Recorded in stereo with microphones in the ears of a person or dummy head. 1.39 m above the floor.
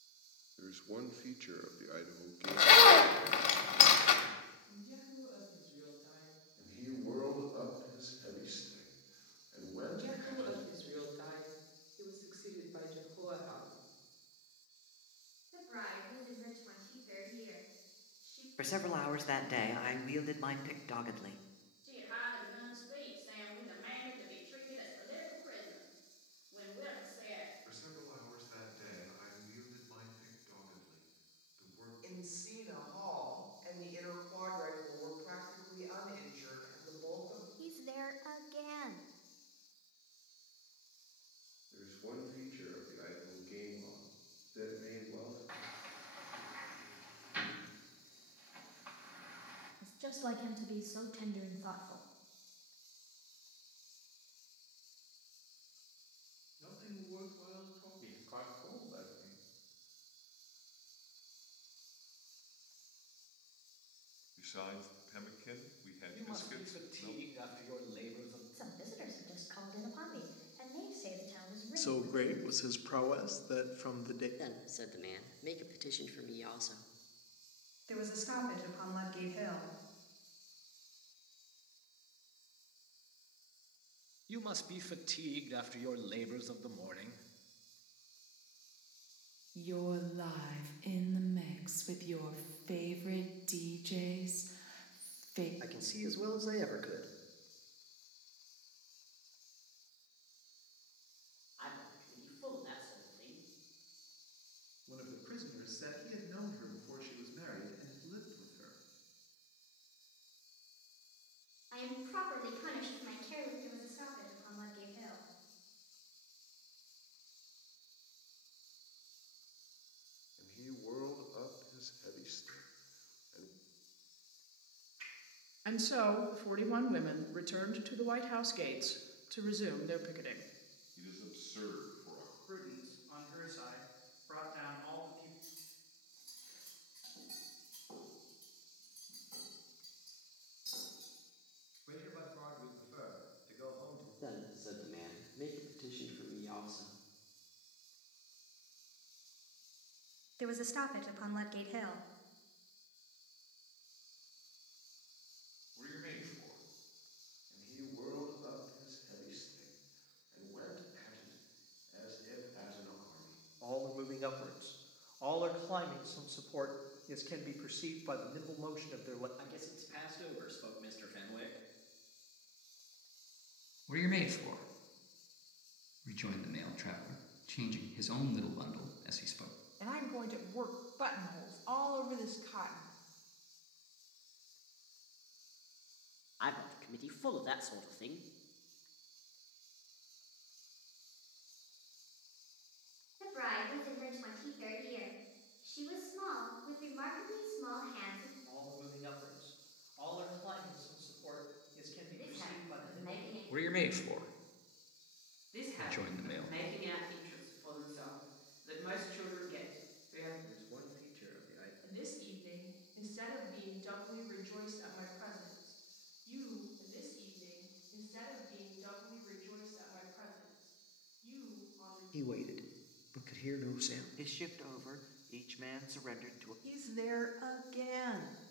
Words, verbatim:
There is one feature of the Idaho game. Yahoo up his real time. And he whirled up his heavy stick and went. Yahoo up his real time. He was succeeded by Jehoahaz. The bride was in her twenty-third year. She... For several hours that day, I wielded my pick doggedly. Jehoahaz and speech saying we demanded to be treated as political prisoners. When Willis said, for several hours that day, I wielded my pick doggedly. The work in Cena Hall and the inner quadrangle were practically uninjured, and the bulk of... He's there again. There's one feature of the Idaho game law that may well... It's just like him to be so tender and thoughtful. Nothing worthwhile talking. It's quite cold, I think. Besides pemmican, we had you biscuits. You must be fatigued no? after your labors of... Some visitors have just called in upon me, and they say the town is rich. So great was his prowess that from the day... Then, said the man, make a petition for me also. There was a stoppage upon Ludgate Hill. You must be fatigued after your labors of the morning. You're live in the mix with your favorite D Js. Fa- I can see as well as I ever could. I'm not really full of that sort of thing. One of the prisoners said he had known her before she was married and had lived with her. I am properly punished for my carelessness. There was a stoppage upon Ludgate Hill. And he whirled up his heavy stick. And... and so, forty-one women returned to the White House gates to resume their picketing. It is absurd for a... Prudence, on her side, brought down all the people... Which by far do we prefer, to go home to... Then, said the man, make a petition for me also. There was a stoppage upon Ludgate Hill. What are you made for? And he whirled up his heavy stick and went at it as if at an army. All are moving upwards. All are climbing some support, as can be perceived by the nimble motion of their... Le- I guess it's passed over, spoke Mister Fenwick. What are you made for? Rejoined the male traveler, changing his own little bundle as he spoke. And I'm going to work buttonholes all over this cotton. I've got a committee full of that sort of thing. The bride was in her twenty-third year. She was small, with remarkably small hands. All are moving upwards. All are climbing some support, as can be perceived by the... What are you made for? This has joined the male. Making out interests for themselves that most children get. We have There's one feature of the item. And this evening, instead of being doubly rejoiced at my presence, you, this evening, instead of being doubly rejoiced at my presence, you on the... He waited, but could hear no sound. His shift over, each man surrendered to a... He's there again.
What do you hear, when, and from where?
0.6 s a man speaking: 35° right (ahead or behind), 0.6 m
2.4 s a zipper: 45° left (ahead or behind), 0.9 m
4.7 s a woman speaking: 75° right (ahead or behind), 2.5 m
6.6 s a man speaking: 75° right (ahead or behind), 4 m
9.8 s a woman speaking: 80° right, 3.5 m
15.5 s a woman speaking: 70° right (ahead or behind), 3 m
18.6 s a man speaking: 35° left (ahead or behind), 0.6 m
21.8 s a woman speaking: 85° right, 3.5 m
27.6 s a man speaking: 75° right (ahead or behind), 3.5 m
32.0 s a woman speaking: 70° right (ahead or behind), 4.5 m
37.6 s a woman speaking: 75° right (ahead or behind), 0.6 m
41.7 s a man speaking: 70° right (ahead or behind), 4 m
45.5 s a sliding door: 15° right (ahead or behind), 0.8 m
49.8 s a woman speaking: 65° right (ahead or behind), 0.6 m
56.6 s a man speaking: 30° right (ahead or behind), 3.5 m
58.0 s a man speaking: 30° right (ahead or behind), 1.6 m
64.4 s a man speaking: 50° left (ahead or behind), 0.8 m
66.1 s a man speaking: 20° right (ahead or behind), 2 m
68.5 s a woman speaking: 15° right (ahead or behind), 1.9 m
71.8 s a man speaking: 75° left (ahead or behind), 0.6 m
74.4 s a man speaking: 50° left (ahead or behind), 0.7 m
77.9 s a woman speaking: 75° right (ahead or behind), 2.0 m
84.3 s a man speaking: 50° right (ahead or behind), 0.6 m
89.5 s a woman speaking: 45° right (ahead or behind), 0.9 m
95.6 s a man speaking: 40° right (ahead or behind), 1.0 m
101.6 s a man speaking: 45° right (ahead or behind), 3.5 m
104.9 s a man speaking: 50° right (ahead or behind), 2.5 m
111.7 s a woman speaking: 45° right (ahead or behind), 4 m
113.6 s a woman speaking: 45° right (ahead or behind), 4.5 m
120.4 s a man speaking: 75° left (ahead or behind), 0.8 m
122.5 s a whoosh: 80° right, 3 m
125.7 s a woman speaking: 80° right, 0.9 m
131.0 s a man speaking: 40° right (ahead or behind), 1.4 m
132.5 s a man speaking: 75° right (ahead or behind), 3 m
135.4 s cutlery clinking: 55° right (ahead or behind), 4.5 m
141.9 s a man speaking: 55° right (ahead or behind), 2.5 m
144.2 s a man speaking: centre (ahead or behind), 1.0 m
150.4 s a woman speaking: 75° right (ahead or behind), 0.8 m
155.8 s a man speaking: 50° right (ahead or behind), 3 m
157.5 s a man speaking: 55° right (ahead or behind), 3 m
163.6 s a man speaking: 20° right (ahead or behind), 0.8 m
169.4 s a man speaking: 60° right (ahead or behind), 2.0 m
173.9 s a man speaking: 65° left (ahead or behind), 1.1 m
179.8 s a woman speaking: 30° right (ahead or behind), 0.9 m
186.4 s a man speaking: 45° left (ahead or behind), 0.5 m
193.2 s a woman speaking: 15° right (ahead or behind), 4.5 m
198.4 s a man speaking: 55° right (ahead or behind), 3 m
202.2 s a woman speaking: 10° right (ahead or behind), 2 m
203.5 s a man speaking: 60° left (ahead or behind), 0.8 m
205.5 s a woman speaking: 60° right (ahead or behind), 3.5 m
210.4 s a man speaking: 75° right (ahead or behind), 1.1 m
211.8 s a woman speaking: 85° right, 3 m
216.8 s a woman speaking: 45° right (ahead or behind), 4 m
222.1 s a man speaking: 55° left (ahead or behind), 0.8 m
224.2 s a man speaking: 5° right (ahead or behind), 0.6 m
226.6 s a woman speaking: 75° right (ahead or behind), 0.8 m